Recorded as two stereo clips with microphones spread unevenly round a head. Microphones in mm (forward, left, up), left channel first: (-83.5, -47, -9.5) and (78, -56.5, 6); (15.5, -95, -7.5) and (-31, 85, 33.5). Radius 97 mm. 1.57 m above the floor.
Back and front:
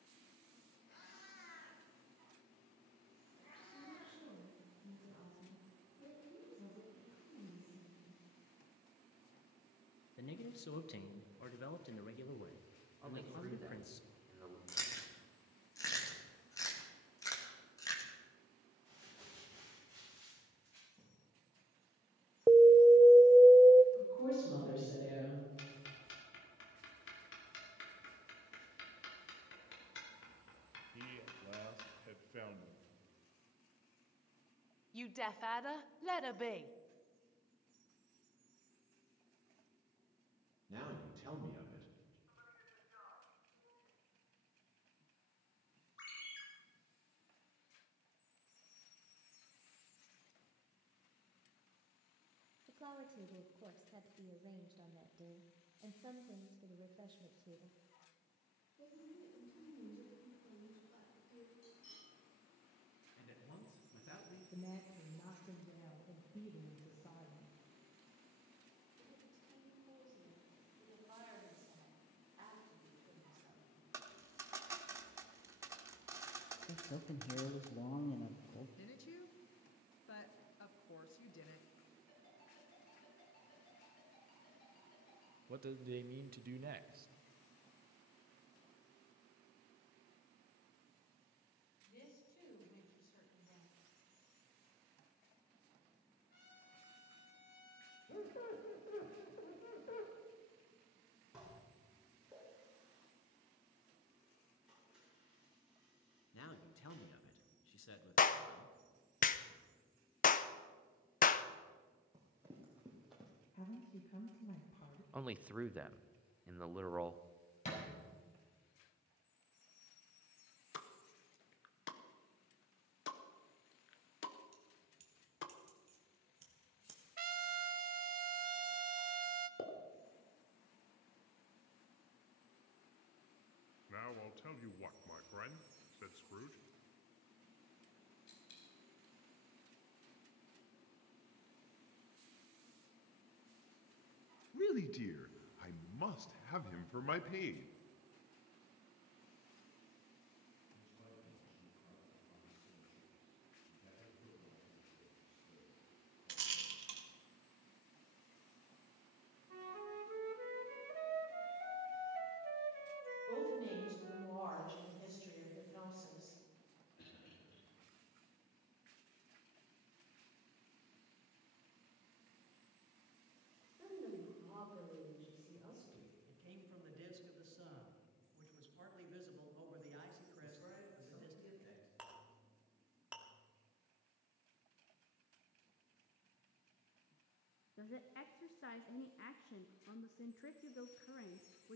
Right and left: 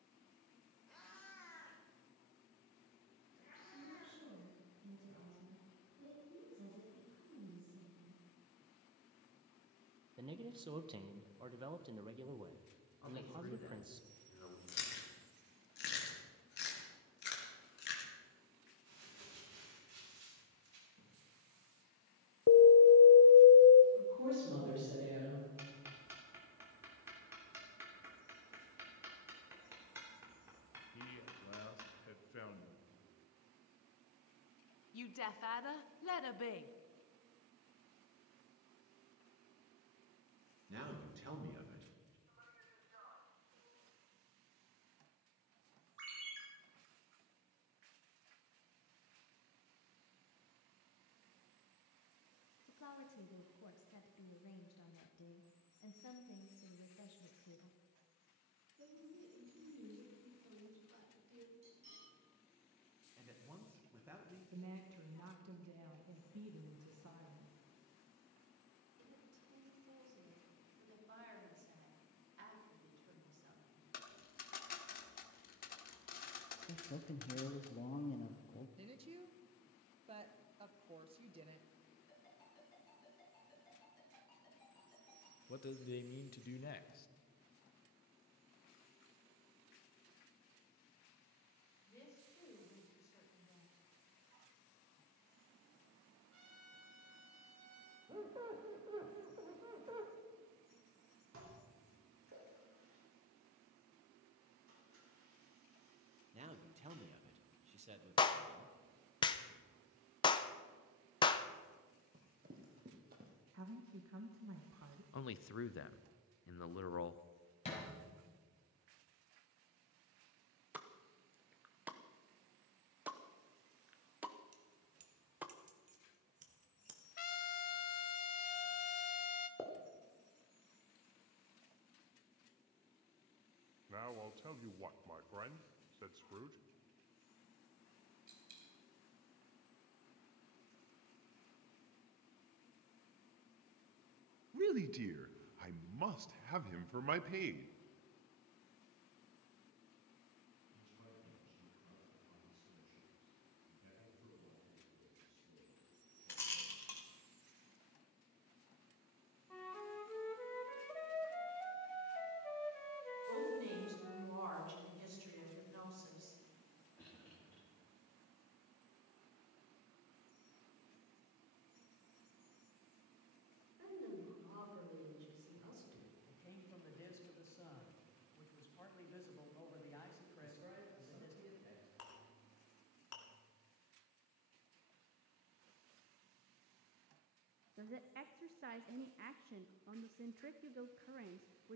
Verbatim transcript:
The negatives so obtained are developed in the regular way, and the positive prints. Of course, Mother, said Adam. He at last had found them. You deaf adder, let her be. Now you tell me of it. The flower table, of course, had to be arranged on that day, and some things for the refreshment table. And at once, without leave, the master knocked him down and beat him into silence. Ten holes in it, with a fire inside, after we turned the sun on. The silken hair was long and of gold. Didn't you? But, of course, you didn't. What does they mean to do next? This, too, went to certain depths. Now you tell me of it, she said with a smile. Haven't you come to my party? Only through them, in the literal. Now I'll tell you what, my friend, said Scrooge. Really, dear, I must have him for my page. Both names loom large in the history of hypnosis. Send them properly as you see us do. They came from the disk of the sun, which was partly visible over the icy crest. Describe a selfie effect. Does it exercise any action on the centrifugal current which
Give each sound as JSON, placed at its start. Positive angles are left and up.
{"t": 0.9, "sound": "a cat meowing", "azimuth_deg": -165, "distance_m": 3.5}
{"t": 3.7, "sound": "a woman speaking", "azimuth_deg": 140, "distance_m": 10.0}
{"t": 10.2, "sound": "a man speaking", "azimuth_deg": 160, "distance_m": 0.9}
{"t": 13.0, "sound": "a man speaking", "azimuth_deg": -80, "distance_m": 3.5}
{"t": 14.7, "sound": "chewing", "azimuth_deg": -110, "distance_m": 2.5}
{"t": 18.8, "sound": "crumpling", "azimuth_deg": 95, "distance_m": 7.0}
{"t": 22.5, "sound": "an alarm", "azimuth_deg": -85, "distance_m": 0.6}
{"t": 23.9, "sound": "a woman speaking", "azimuth_deg": 140, "distance_m": 5.0}
{"t": 25.6, "sound": "ticking", "azimuth_deg": 180, "distance_m": 3.0}
{"t": 30.9, "sound": "a man speaking", "azimuth_deg": -45, "distance_m": 1.1}
{"t": 34.9, "sound": "a woman speaking", "azimuth_deg": -95, "distance_m": 0.7}
{"t": 40.7, "sound": "a man speaking", "azimuth_deg": 70, "distance_m": 1.9}
{"t": 42.3, "sound": "a man speaking", "azimuth_deg": 155, "distance_m": 1.8}
{"t": 46.0, "sound": "a ringtone", "azimuth_deg": 135, "distance_m": 4.0}
{"t": 52.7, "sound": "a woman speaking", "azimuth_deg": -65, "distance_m": 1.1}
{"t": 58.8, "sound": "a woman speaking", "azimuth_deg": 125, "distance_m": 5.0}
{"t": 61.6, "sound": "cutlery clinking", "azimuth_deg": 160, "distance_m": 9.0}
{"t": 63.2, "sound": "a man speaking", "azimuth_deg": -175, "distance_m": 1.7}
{"t": 64.5, "sound": "a woman speaking", "azimuth_deg": 100, "distance_m": 1.5}
{"t": 69.0, "sound": "a woman speaking", "azimuth_deg": 70, "distance_m": 4.0}
{"t": 73.9, "sound": "a dropped coin", "azimuth_deg": -50, "distance_m": 1.3}
{"t": 76.7, "sound": "a man speaking", "azimuth_deg": -130, "distance_m": 0.9}
{"t": 78.8, "sound": "a woman speaking", "azimuth_deg": 160, "distance_m": 1.0}
{"t": 82.1, "sound": "a ringtone", "azimuth_deg": -150, "distance_m": 8.0}
{"t": 85.5, "sound": "a man speaking", "azimuth_deg": -35, "distance_m": 0.8}
{"t": 91.8, "sound": "a woman speaking", "azimuth_deg": -150, "distance_m": 5.5}
{"t": 96.3, "sound": "a trumpet", "azimuth_deg": 125, "distance_m": 6.0}
{"t": 98.1, "sound": "a squeak", "azimuth_deg": 145, "distance_m": 1.6}
{"t": 101.3, "sound": "dishes clattering", "azimuth_deg": 85, "distance_m": 4.5}
{"t": 106.3, "sound": "a man speaking", "azimuth_deg": 160, "distance_m": 1.1}
{"t": 108.2, "sound": "a clap", "azimuth_deg": -150, "distance_m": 0.7}
{"t": 112.1, "sound": "running footsteps", "azimuth_deg": 65, "distance_m": 3.5}
{"t": 113.5, "sound": "a woman speaking", "azimuth_deg": 115, "distance_m": 1.4}
{"t": 115.1, "sound": "a man speaking", "azimuth_deg": -85, "distance_m": 0.6}
{"t": 117.7, "sound": "a thud", "azimuth_deg": -135, "distance_m": 5.5}
{"t": 120.7, "sound": "a pop", "azimuth_deg": -175, "distance_m": 1.0}
{"t": 124.5, "sound": "keys jangling", "azimuth_deg": 55, "distance_m": 1.4}
{"t": 127.2, "sound": "a trumpet", "azimuth_deg": -25, "distance_m": 0.9}
{"t": 129.6, "sound": "a pop", "azimuth_deg": -160, "distance_m": 1.7}
{"t": 133.9, "sound": "a man speaking", "azimuth_deg": 175, "distance_m": 0.7}
{"t": 138.3, "sound": "a dropped coin", "azimuth_deg": 140, "distance_m": 3.5}
{"t": 144.5, "sound": "a man speaking", "azimuth_deg": 150, "distance_m": 0.5}
{"t": 150.7, "sound": "a man speaking", "azimuth_deg": 120, "distance_m": 9.5}
{"t": 156.3, "sound": "a rattle", "azimuth_deg": 5, "distance_m": 2.0}
{"t": 159.5, "sound": "a flute", "azimuth_deg": 15, "distance_m": 1.3}
{"t": 163.3, "sound": "a woman speaking", "azimuth_deg": 105, "distance_m": 6.5}
{"t": 167.0, "sound": "a cough", "azimuth_deg": -155, "distance_m": 4.5}
{"t": 173.8, "sound": "a woman speaking", "azimuth_deg": 85, "distance_m": 6.5}
{"t": 176.3, "sound": "a man speaking", "azimuth_deg": 0, "distance_m": 3.0}
{"t": 180.4, "sound": "a man speaking", "azimuth_deg": 150, "distance_m": 2.5}
{"t": 182.0, "sound": "a clink", "azimuth_deg": -85, "distance_m": 2.0}
{"t": 187.8, "sound": "a woman speaking", "azimuth_deg": 150, "distance_m": 0.6}